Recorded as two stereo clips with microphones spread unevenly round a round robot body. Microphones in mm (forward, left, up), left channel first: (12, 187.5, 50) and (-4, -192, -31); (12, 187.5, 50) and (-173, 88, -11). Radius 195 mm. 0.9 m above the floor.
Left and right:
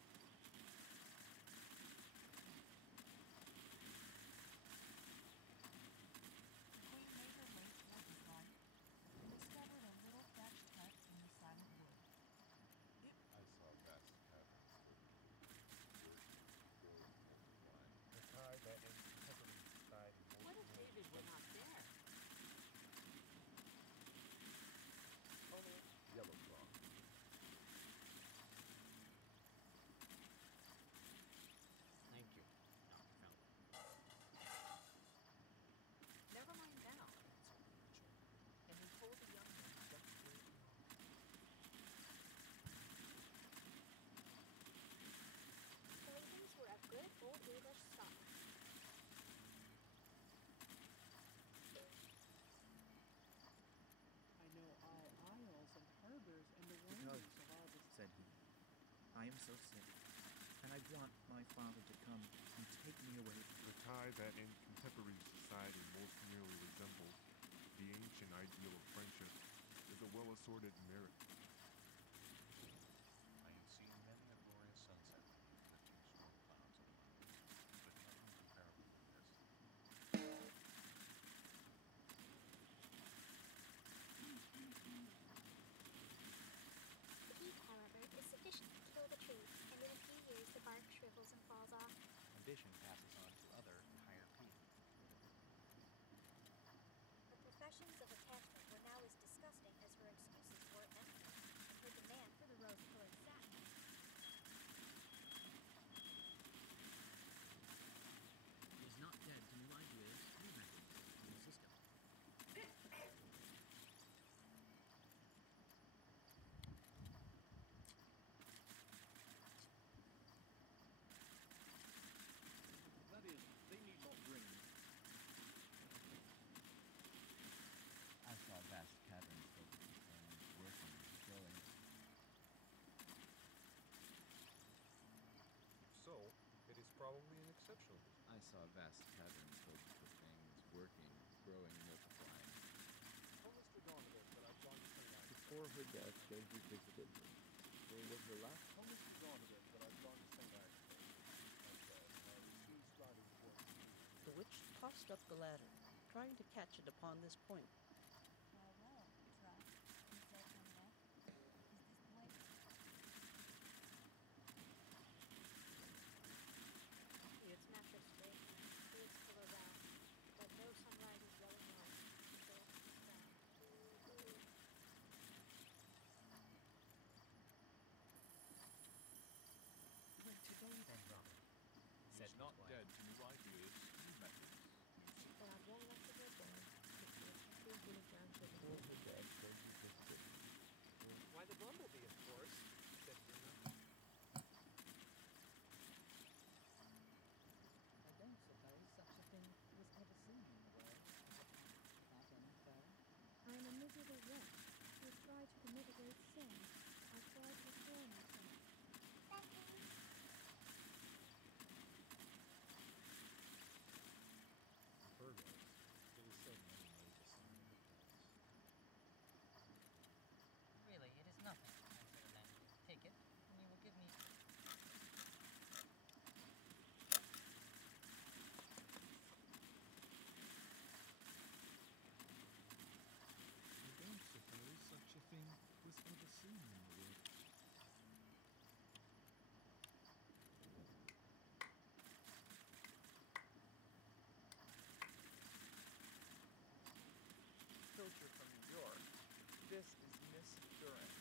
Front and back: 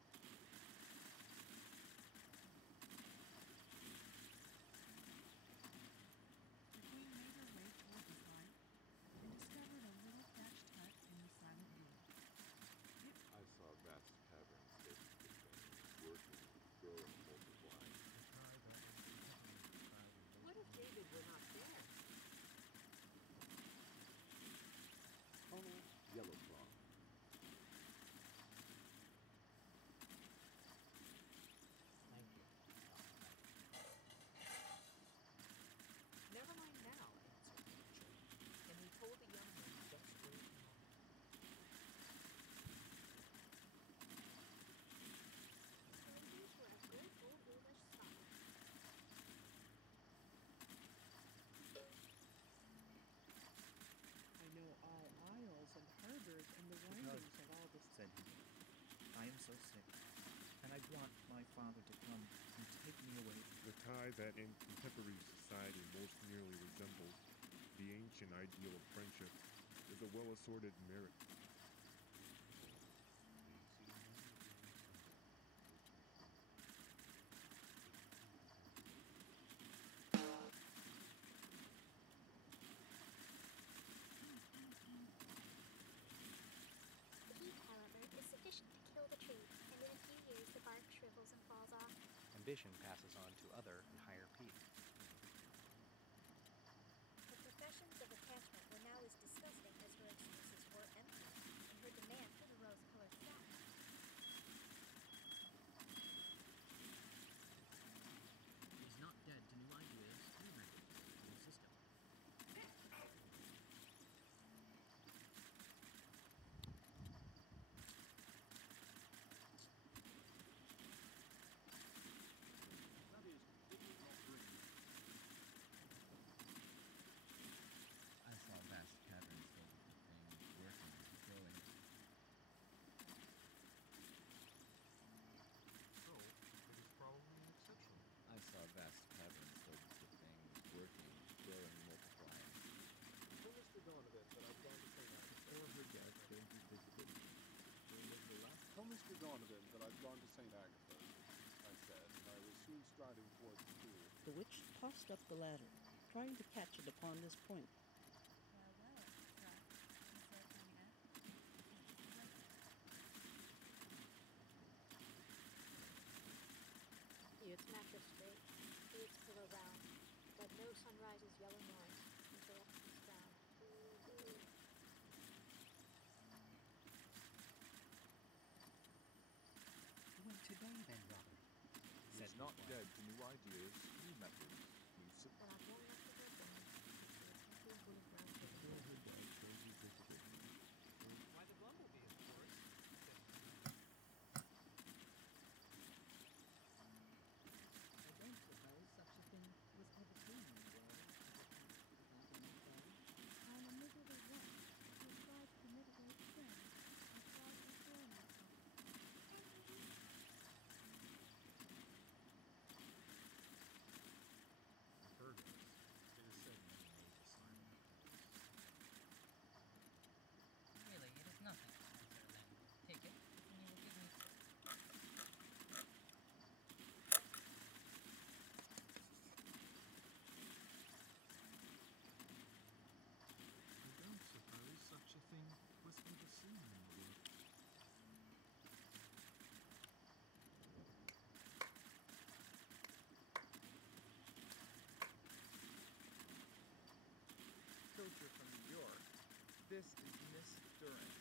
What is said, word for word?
Queen made her way toward his life and discovered a little thatched hut in the silent wood. It I saw vast caverns filled with people, working, growing, multiplying. What if David were not there? Only yellow claw. Thank you. Never mind now, answered the angel, and he told the young man just where he was. So you were a good old English son. I know all isles and harbors and the windings of all this. Said he, I am so sick, and I want my father to come and take me away. The tie that in contemporary society most nearly resembles the ancient ideal of friendship is a well-assorted merit. Shrivels and falls off. Ambition passes on to other and higher peaks. The professions of attachment were now as disgusting as her excuses were empty, and her demand for the rose-colored satin. He is not dead to new ideas, new methods, new system. I saw vast caverns filled with things working, growing, multiplying. What was the dawn of it that I wanted to say that? Before her death, Daisy visited me. Where was the last? Tell me the dawn of it that I'd gone to Saint Agatha, I said, and I was soon striding towards the pool. The witch tossed up the ladder, trying to catch it upon this point. Its mattress straight, its pillow round, but no sunrise's yellow light until it's down. Well, today then, Robin. Said not dead to new ideas, new methods, new systems. But I've long enough to go down, it's a couple full of brown chicken. Why the bumblebee, of course, said I don't suppose such a thing was ever seen in the world. Not any fun. I am a miserable wretch who has tried to mitigate sin. I tried to kill myself. Virgos. There is so many ways to sign up. Really, it is nothing, answered then. Take it, and you will give me... Such a thing was ever seen in the world. Pilcher from New York. This is Miss Durant.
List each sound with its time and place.
6.8 s a woman speaking: 60° left
13.3 s a man speaking: 115° left
18.1 s a man speaking: 100° right
20.3 s a woman speaking: 40° left
25.5 s a man speaking: 90° left
32.1 s a man speaking: 30° right
33.7 s dishes clattering: 70° left
36.3 s a woman speaking: 85° left
42.6 s an explosion: 155° right
46.1 s a woman speaking: 100° right
51.8 s a cowbell: 110° left
54.4 s a woman speaking: 165° left
56.9 s a man speaking: 145° right
63.6 s a man speaking: 75° left
73.4 s a man speaking: 90° right
80.1 s a snare drum: 165° right
84.2 s throat clearing: 20° left
87.3 s a woman speaking: 30° left
92.3 s a man speaking: 130° left
97.3 s a woman speaking: 85° left
102.4 s a woman speaking: 25° left
103.9 s a fire alarm: 155° left
108.8 s a man speaking: 30° left
112.5 s a sneeze: 10° left
116.4 s chewing: 75° left
123.1 s a man speaking: 30° right
128.2 s a man speaking: straight behind
135.8 s a man speaking: 10° right
138.3 s a man speaking: 35° left
143.4 s a man speaking: 65° left
145.3 s a man speaking: 5° right
148.7 s a man speaking: 125° left
154.3 s a woman speaking: 95° left
158.5 s a woman speaking: 165° left
161.3 s a snare drum: 100° right
167.4 s a woman speaking: 100° left
173.6 s a bird: 160° left
178.2 s keys jangling: 50° right
180.2 s a man speaking: 85° left
182.1 s a man speaking: 115° left
185.4 s a woman speaking: 25° left
188.4 s a man speaking: 120° right
191.3 s a man speaking: 5° right
193.6 s dripping: straight behind
198.0 s a man speaking: 50° left
203.4 s a woman speaking: 30° right
209.3 s a child speaking: 80° right
215.0 s a man speaking: 170° right
220.8 s a man speaking: 65° left
224.2 s a camera shutter: 120° left
228.6 s writing: straight behind
233.8 s a man speaking: 165° right
237.2 s typing on a keyboard: 20° left
241.1 s a clap: 135° left
248.0 s a woman speaking: 75° left